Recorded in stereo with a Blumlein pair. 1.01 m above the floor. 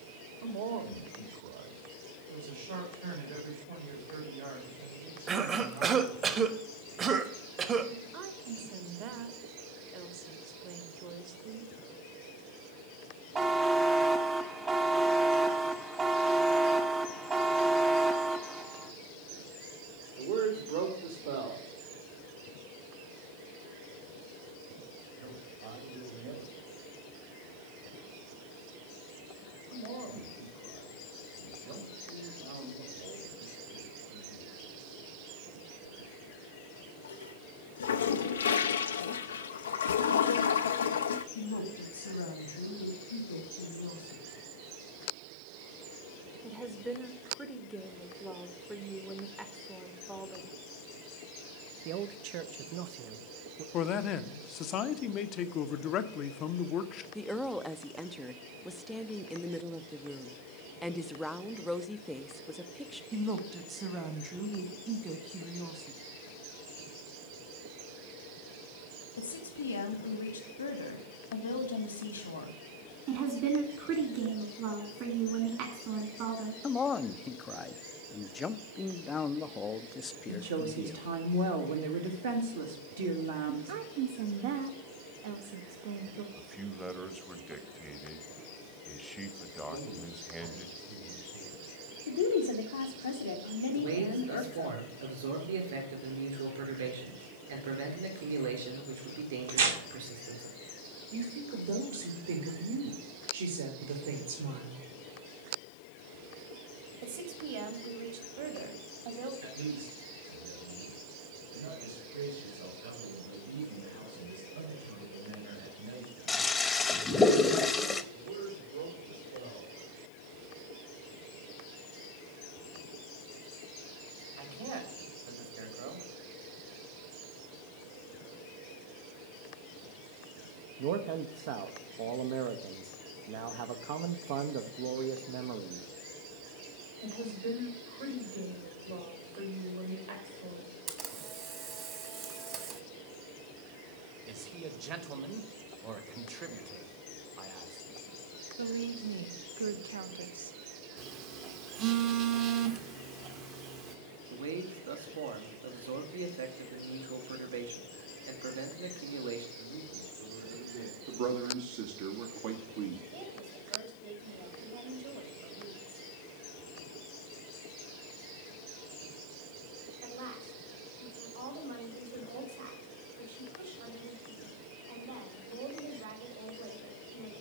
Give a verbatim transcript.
Come on, he cried. There was a sharp turn at every twenty or thirty yards. I can send that, Elsie explained joyously. The words broke the spell. No, I didn't know. Come on, he cried. He jumped down the hole. It has been a pretty game of love for you and the excellent father. The old church of Nottingham. For that end, society may take over directly from the workshop. The Earl, as he entered, was standing in the middle of the room, and his round, rosy face was a picture. He looked at Sir Andrew with eager curiosity. At six p.m. we reached Burder, a village on the seashore. It has been a pretty game of love for you and the excellent father. Come on, he cried, and jumping down the hall disappeared. He chose his time well when they were defenseless, dear lambs. I can send that, Elsie explained. A few letters were dictated, a sheaf of documents handed. The duties of the class president on many ways or form absorb the effect of the mutual perturbation and prevent an accumulation which would be dangerous to persistence. You think of those who think of you, she said with a faint smile. At six p.m. we reached Burder, a village. At least, do not disgrace yourself coming and leaving the house in this unaccountable manner at night. The words broke the spell. I can't, said the Scarecrow. North and South, all Americans, now have a common fund of glorious memories. It has been a pretty game of love for you and the excellent. Is he a gentleman or a contributor? I asked. Believe me, good Countess. The waves thus formed absorb the effect of the mutual perturbation and prevent the accumulation of weakness. The brother and sister were quite pleased. It was the first big meal we had enjoyed for weeks. At last, he threw all the money into an old sack, which he pushed under his feet, and then rolled in a ragged old blanket to make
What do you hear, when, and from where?
0.4 s a man speaking: 60° right, 1.9 m
2.3 s a man speaking: 70° right, 3 m
5.3 s a cough: 25° right, 1.1 m
7.9 s a woman speaking: 40° right, 1.3 m
13.3 s a buzzer: 15° right, 0.7 m
20.2 s a man speaking: 55° right, 1.6 m
25.2 s a man speaking: 60° right, 2 m
29.7 s a man speaking: 60° right, 2 m
35.9 s a toilet flushing: 65° left, 0.5 m
41.4 s a woman speaking: 70° left, 1.6 m
46.4 s a woman speaking: 5° right, 0.9 m
51.9 s a man speaking: 40° right, 0.5 m
53.7 s a man speaking: 35° left, 0.7 m
57.1 s a woman speaking: straight ahead, 0.6 m
63.1 s a woman speaking: 25° right, 1.3 m
69.2 s a woman speaking: 70° left, 1.6 m
73.1 s a woman speaking: 40° right, 1.8 m
76.6 s a man speaking: 20° left, 0.6 m
80.3 s a woman speaking: 70° right, 1.5 m
83.5 s a woman speaking: 55° right, 0.9 m
86.3 s a man speaking: straight ahead, 1.0 m
89.7 s a man speaking: 65° right, 4 m
92.1 s a woman speaking: 70° left, 1.0 m
93.7 s a man speaking: 60° right, 4 m
99.5 s tearing paper: 65° right, 2 m
101.1 s a woman speaking: 60° right, 4 m
107.0 s a woman speaking: 55° right, 2 m
109.4 s a man speaking: 65° right, 4.5 m
116.3 s a toilet flushing: 15° left, 0.9 m
118.1 s a man speaking: 65° right, 5 m
124.4 s a man speaking: 65° right, 2.5 m
130.8 s a man speaking: 50° right, 0.7 m
137.0 s a woman speaking: 70° right, 3 m
140.9 s a camera shutter: 30° right, 1.4 m
144.3 s a man speaking: 35° right, 1.3 m
148.6 s a woman speaking: 70° right, 0.6 m
151.0 s a phone buzzing: 35° right, 1.1 m
154.3 s a man speaking: 70° right, 1.4 m
159.6 s a man speaking: 65° right, 1.8 m
161.1 s a man speaking: 50° right, 1.0 m
163.1 s a woman speaking: 60° right, 2.5 m
170.0 s a woman speaking: 65° right, 3 m